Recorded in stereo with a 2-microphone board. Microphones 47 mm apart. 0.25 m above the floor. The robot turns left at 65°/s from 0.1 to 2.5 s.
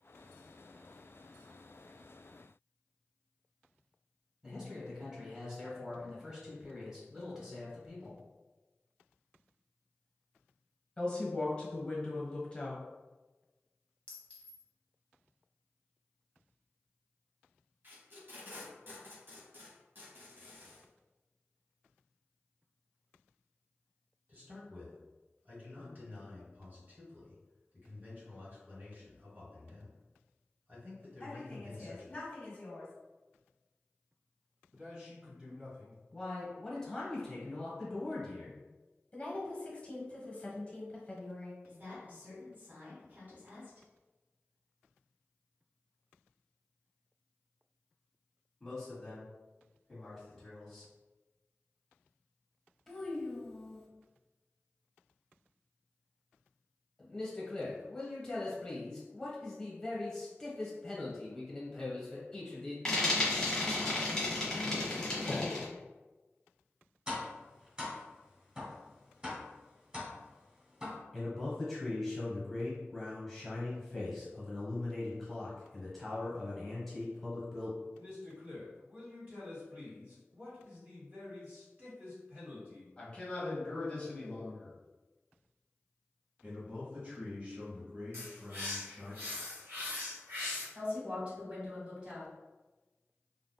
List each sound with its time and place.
4.4 s a man speaking: 10° right (ahead or behind), 1.3 m
11.0 s a woman speaking: 20° left (ahead or behind), 1.1 m
14.1 s a clink: 25° left (ahead or behind), 1.2 m
17.8 s tape being pulled: 45° right (ahead or behind), 1.0 m
24.3 s a man speaking: 40° right (ahead or behind), 1.5 m
31.2 s a woman speaking: 25° left (ahead or behind), 1.8 m
34.7 s a man speaking: 20° right (ahead or behind), 1.7 m
36.1 s a man speaking: 10° left (ahead or behind), 1.2 m
39.1 s a woman speaking: 25° left (ahead or behind), 1.0 m
41.6 s a woman speaking: 40° right (ahead or behind), 1.3 m
48.6 s a man speaking: 5° left (ahead or behind), 1.5 m
52.9 s a child speaking: 5° left (ahead or behind), 0.6 m
57.0 s a man speaking: 15° left (ahead or behind), 1.2 m
62.9 s frying: 10° left (ahead or behind), 1.3 m
67.1 s tapping: 20° right (ahead or behind), 1.1 m
71.1 s a man speaking: 5° left (ahead or behind), 1.1 m
77.8 s a man speaking: 40° right (ahead or behind), 2.0 m
83.0 s a man speaking: 20° left (ahead or behind), 1.1 m
86.4 s a man speaking: 30° right (ahead or behind), 1.0 m
88.1 s a bird: 55° right (ahead or behind), 1.7 m
90.8 s a woman speaking: 25° right (ahead or behind), 1.7 m